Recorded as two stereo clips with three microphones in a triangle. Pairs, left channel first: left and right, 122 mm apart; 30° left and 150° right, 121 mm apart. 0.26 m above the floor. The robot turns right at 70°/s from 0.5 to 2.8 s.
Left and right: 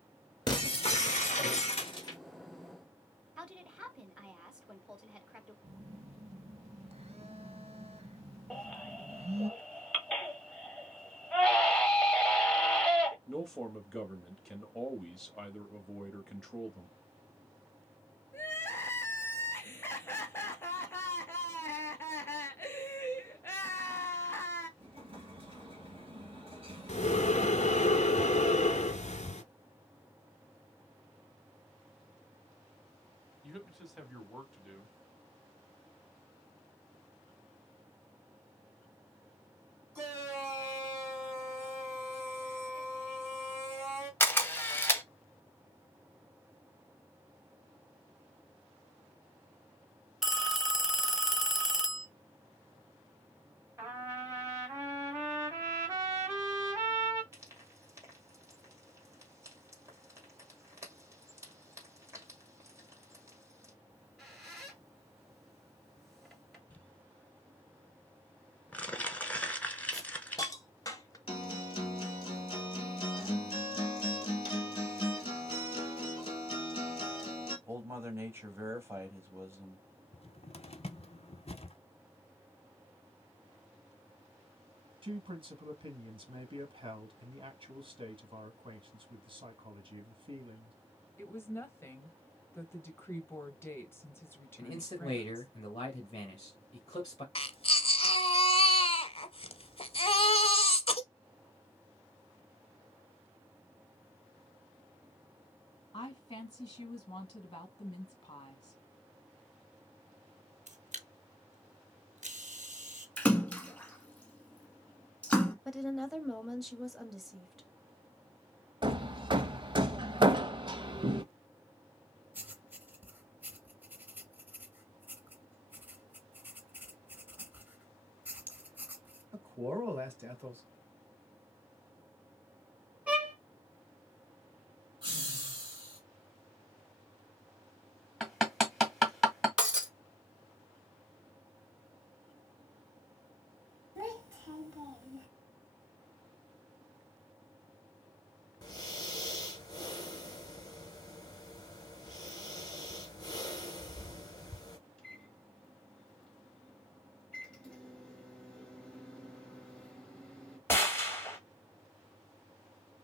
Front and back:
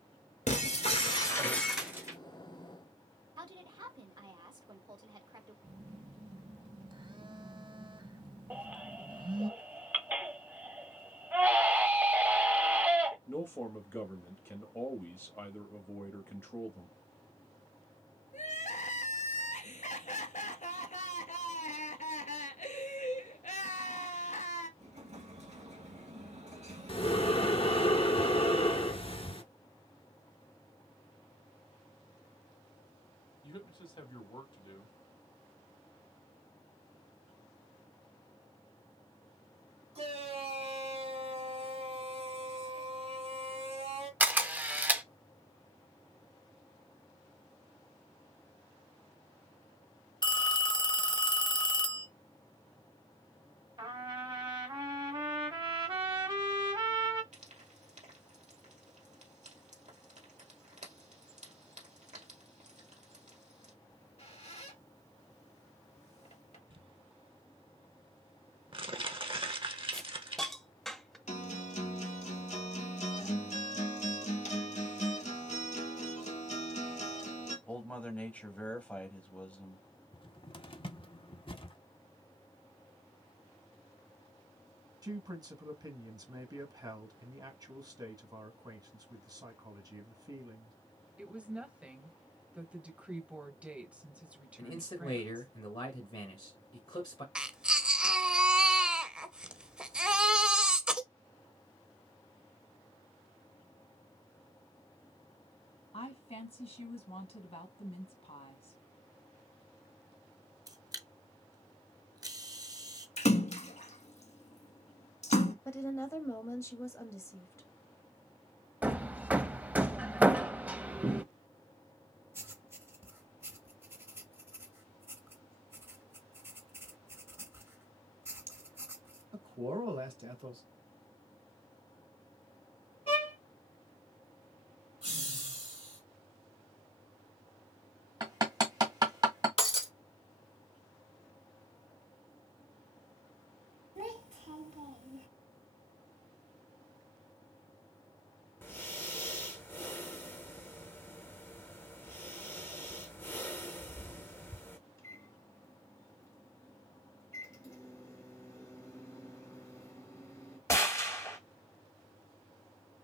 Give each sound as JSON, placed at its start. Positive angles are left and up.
{"t": 0.5, "sound": "breaking glass", "azimuth_deg": 35, "distance_m": 1.5}
{"t": 3.4, "sound": "a woman speaking", "azimuth_deg": -170, "distance_m": 1.3}
{"t": 5.6, "sound": "a phone buzzing", "azimuth_deg": -105, "distance_m": 0.6}
{"t": 8.5, "sound": "a baby crying", "azimuth_deg": 165, "distance_m": 1.1}
{"t": 13.3, "sound": "a man speaking", "azimuth_deg": 10, "distance_m": 0.9}
{"t": 18.3, "sound": "crying", "azimuth_deg": 20, "distance_m": 0.8}
{"t": 24.8, "sound": "an explosion", "azimuth_deg": -130, "distance_m": 2.0}
{"t": 26.9, "sound": "breathing", "azimuth_deg": 70, "distance_m": 0.6}
{"t": 33.4, "sound": "a man speaking", "azimuth_deg": 0, "distance_m": 1.4}
{"t": 40.0, "sound": "a shout", "azimuth_deg": -160, "distance_m": 3.0}
{"t": 44.2, "sound": "a camera shutter", "azimuth_deg": 150, "distance_m": 0.8}
{"t": 50.2, "sound": "a phone ringing", "azimuth_deg": -5, "distance_m": 0.9}
{"t": 53.8, "sound": "a trumpet", "azimuth_deg": -150, "distance_m": 1.9}
{"t": 57.3, "sound": "frying", "azimuth_deg": -160, "distance_m": 2.0}
{"t": 63.9, "sound": "a squeak", "azimuth_deg": 0, "distance_m": 1.5}
{"t": 66.7, "sound": "crumpling", "azimuth_deg": 170, "distance_m": 0.9}
{"t": 69.9, "sound": "a hiss", "azimuth_deg": 115, "distance_m": 1.0}
{"t": 71.3, "sound": "a guitar", "azimuth_deg": 40, "distance_m": 2.0}
{"t": 77.7, "sound": "a man speaking", "azimuth_deg": -40, "distance_m": 1.5}
{"t": 80.1, "sound": "a cupboard door", "azimuth_deg": 65, "distance_m": 0.6}
{"t": 85.0, "sound": "a man speaking", "azimuth_deg": -105, "distance_m": 1.6}
{"t": 91.2, "sound": "a woman speaking", "azimuth_deg": 140, "distance_m": 1.1}
{"t": 94.6, "sound": "a man speaking", "azimuth_deg": 45, "distance_m": 1.4}
{"t": 97.3, "sound": "a baby crying", "azimuth_deg": 130, "distance_m": 0.7}
{"t": 105.9, "sound": "a woman speaking", "azimuth_deg": 45, "distance_m": 2.0}
{"t": 110.7, "sound": "a camera shutter", "azimuth_deg": -90, "distance_m": 0.7}
{"t": 113.2, "sound": "a splash", "azimuth_deg": 10, "distance_m": 0.9}
{"t": 115.7, "sound": "a woman speaking", "azimuth_deg": -5, "distance_m": 1.0}
{"t": 118.8, "sound": "hammering", "azimuth_deg": -80, "distance_m": 0.5}
{"t": 122.3, "sound": "writing", "azimuth_deg": -130, "distance_m": 0.9}
{"t": 129.3, "sound": "a man speaking", "azimuth_deg": -155, "distance_m": 1.9}
{"t": 133.1, "sound": "a violin", "azimuth_deg": -10, "distance_m": 1.1}
{"t": 135.0, "sound": "laughter", "azimuth_deg": -135, "distance_m": 3.0}
{"t": 138.2, "sound": "hammering", "azimuth_deg": 180, "distance_m": 1.6}
{"t": 139.6, "sound": "breaking glass", "azimuth_deg": -10, "distance_m": 1.2}
{"t": 143.9, "sound": "a child speaking", "azimuth_deg": -155, "distance_m": 2.5}
{"t": 148.6, "sound": "breathing", "azimuth_deg": 85, "distance_m": 0.9}
{"t": 155.0, "sound": "a microwave", "azimuth_deg": 15, "distance_m": 1.1}
{"t": 160.7, "sound": "a gunshot", "azimuth_deg": 50, "distance_m": 1.1}